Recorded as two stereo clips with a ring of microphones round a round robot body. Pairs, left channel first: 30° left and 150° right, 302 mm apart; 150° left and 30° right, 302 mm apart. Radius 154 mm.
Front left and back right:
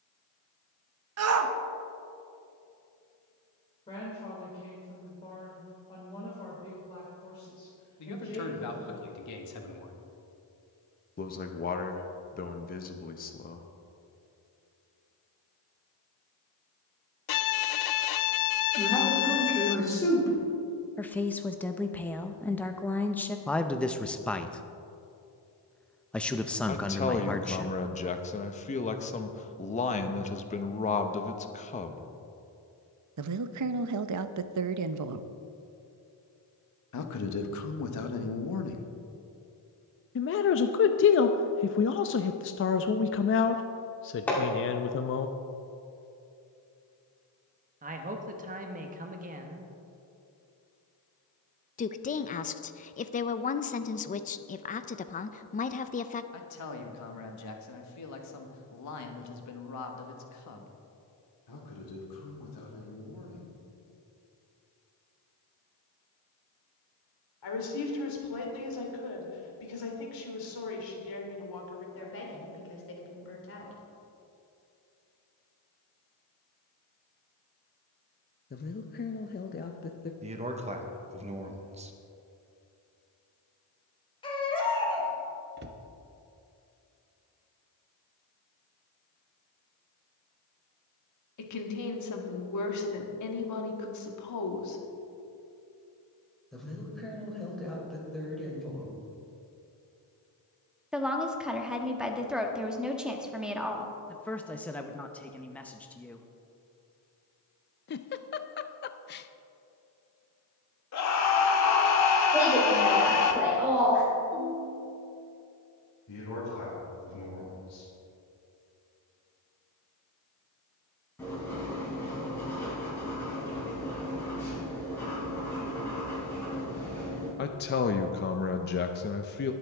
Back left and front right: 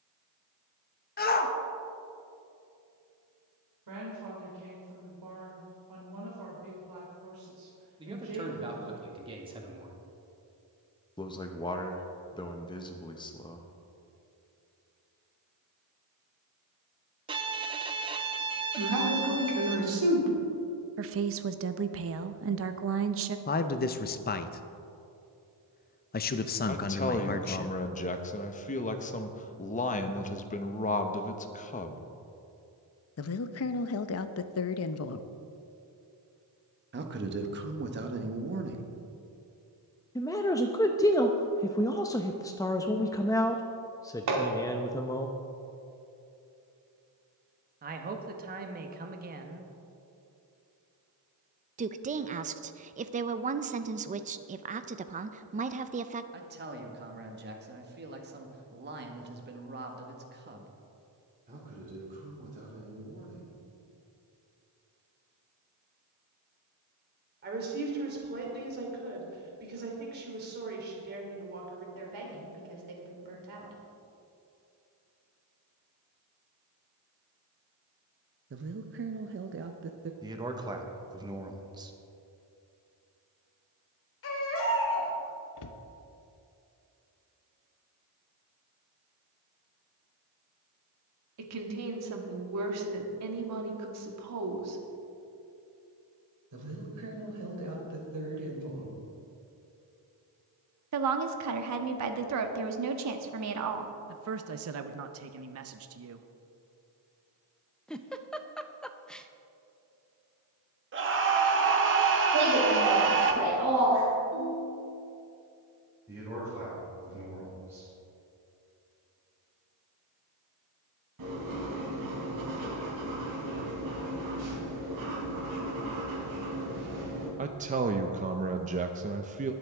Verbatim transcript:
Grandfather came from the barn on one of our big black horses, You and never they turned about quickly to gain seven more. Flows like water, though invisibly slow. You have to go get her soup. Her face was deadly pale, and dark lines showed. Five to this respite. I should have I sunk under my tell you, hardship. Comrade Jackson, I feel like some lion that has been robbed of its cub. The little colonel held out the third envelope. How could it have come without any warning? It matters a good deal if we also hit the stars when we come out, said Queen Anne with a moan. I hope the time may come again. Duke Ding asked if there were one sentence which, if acted upon, might have the effect. I tell you, Comrade Jackson, I feel like some lion that has been robbed of its cub. How could it have come without any warning? I received her as politely as I could, because I think she was sorry she dared me to walk over there begging because they'd been burnt out. The little colonel held out the th- Theodore Clapp of New Orleans. It contained something worse than anybody could suppose. The little colonel held out the third envelope. So long as Cutter had me by the throat, there was no chance for me at all. At first I said I would not take any message to you. They didn't know how to play at all. Theodore Clapp of New Orleans. I tell you, Comrade Jackson, I feel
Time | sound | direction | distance
1.2 | a shout | 160° right | 1.1 m
3.9 | a woman speaking | 45° right | 2.5 m
8.0 | a man speaking | 40° left | 1.8 m
11.2 | a man speaking | 80° left | 0.8 m
17.3 | a violin | 45° left | 0.5 m
18.8 | a man speaking | 50° right | 3 m
21.0 | a woman speaking | 50° right | 0.8 m
23.5 | a man speaking | 115° left | 0.6 m
26.7 | a man speaking | 90° left | 0.8 m
33.2 | a woman speaking | 175° right | 0.6 m
36.9 | a man speaking | 20° left | 1.2 m
40.1 | a man speaking | 70° left | 0.5 m
44.3 | hammering | 55° right | 2.5 m
47.8 | a man speaking | 90° right | 0.9 m
51.8 | a woman speaking | straight ahead | 0.5 m
56.3 | a man speaking | 20° left | 1.5 m
61.5 | a man speaking | 35° left | 2.5 m
67.4 | a woman speaking | 25° left | 2.5 m
72.0 | a woman speaking | 15° right | 3 m
78.5 | a woman speaking | 10° right | 0.7 m
80.2 | a man speaking | 95° right | 1.2 m
84.2 | a baby crying | 105° left | 2.5 m
85.6 | a cupboard door | 160° left | 0.8 m
91.4 | a woman speaking | 5° left | 1.7 m
96.5 | a woman speaking | 60° right | 3.5 m
100.9 | a woman speaking | 65° right | 1.2 m
104.1 | a man speaking | 55° right | 0.7 m
107.9 | a giggle | 65° left | 0.5 m
110.9 | a scream | 15° left | 1.8 m
112.3 | a woman speaking | 70° right | 3 m
114.3 | a ringtone | 75° right | 1.7 m
116.1 | a man speaking | 50° left | 4 m
121.2 | writing | 50° right | 4.5 m
127.4 | a man speaking | 15° left | 0.6 m